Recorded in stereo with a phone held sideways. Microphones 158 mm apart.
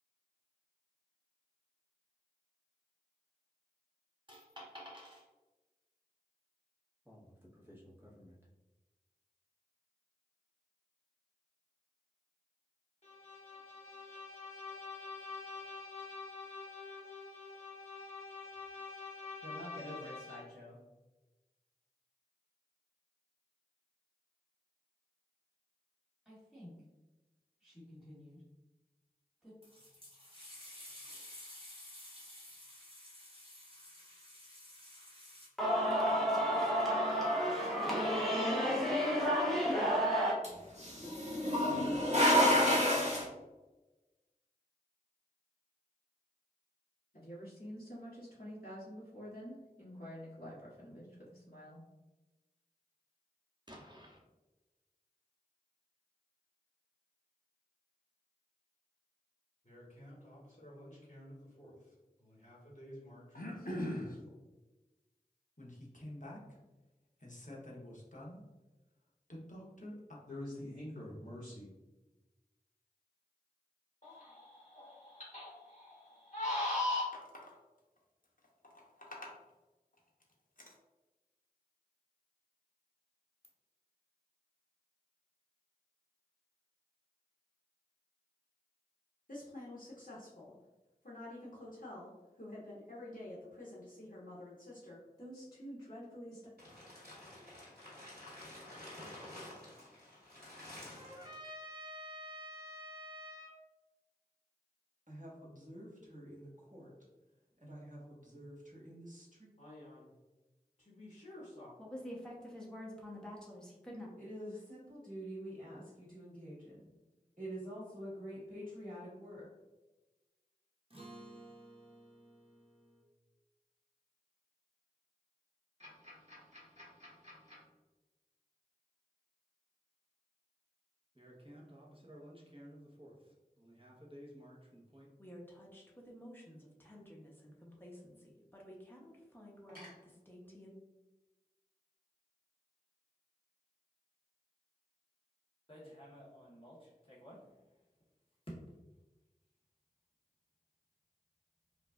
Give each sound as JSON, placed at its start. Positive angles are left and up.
{"t": 4.3, "sound": "a dropped coin", "side_deg": -30, "distance_m": 1.0}
{"t": 7.0, "sound": "a man speaking", "side_deg": -15, "distance_m": 1.0}
{"t": 13.0, "sound": "a violin", "side_deg": 45, "distance_m": 1.0}
{"t": 19.4, "sound": "a man speaking", "side_deg": -75, "distance_m": 0.7}
{"t": 26.2, "sound": "a woman speaking", "side_deg": 5, "distance_m": 1.6}
{"t": 29.6, "sound": "a running tap", "side_deg": -35, "distance_m": 1.1}
{"t": 35.6, "sound": "singing", "side_deg": 0, "distance_m": 0.7}
{"t": 40.4, "sound": "a toilet flushing", "side_deg": -45, "distance_m": 0.8}
{"t": 47.1, "sound": "a woman speaking", "side_deg": 70, "distance_m": 2.0}
{"t": 53.7, "sound": "an explosion", "side_deg": -30, "distance_m": 0.5}
{"t": 59.6, "sound": "a man speaking", "side_deg": 50, "distance_m": 1.5}
{"t": 63.4, "sound": "throat clearing", "side_deg": 65, "distance_m": 0.7}
{"t": 65.6, "sound": "a man speaking", "side_deg": 55, "distance_m": 0.8}
{"t": 70.3, "sound": "a man speaking", "side_deg": 55, "distance_m": 1.9}
{"t": 74.0, "sound": "a baby crying", "side_deg": 45, "distance_m": 1.7}
{"t": 77.1, "sound": "a running tap", "side_deg": 60, "distance_m": 0.6}
{"t": 83.4, "sound": "a ringtone", "side_deg": 40, "distance_m": 0.7}
{"t": 89.3, "sound": "a woman speaking", "side_deg": 60, "distance_m": 0.7}
{"t": 95.2, "sound": "a woman speaking", "side_deg": 25, "distance_m": 1.7}
{"t": 96.6, "sound": "crumpling", "side_deg": -85, "distance_m": 1.9}
{"t": 101.0, "sound": "a trumpet", "side_deg": -25, "distance_m": 0.6}
{"t": 105.1, "sound": "a woman speaking", "side_deg": -55, "distance_m": 1.1}
{"t": 109.6, "sound": "a man speaking", "side_deg": 45, "distance_m": 0.9}
{"t": 111.8, "sound": "a woman speaking", "side_deg": 5, "distance_m": 0.8}
{"t": 114.2, "sound": "a woman speaking", "side_deg": -60, "distance_m": 1.8}
{"t": 120.9, "sound": "a guitar", "side_deg": -40, "distance_m": 0.6}
{"t": 125.8, "sound": "ticking", "side_deg": -45, "distance_m": 1.2}
{"t": 131.2, "sound": "a man speaking", "side_deg": -35, "distance_m": 0.8}
{"t": 135.2, "sound": "a woman speaking", "side_deg": 10, "distance_m": 0.7}
{"t": 139.7, "sound": "cutlery clinking", "side_deg": -65, "distance_m": 1.6}
{"t": 145.7, "sound": "hammering", "side_deg": 35, "distance_m": 1.0}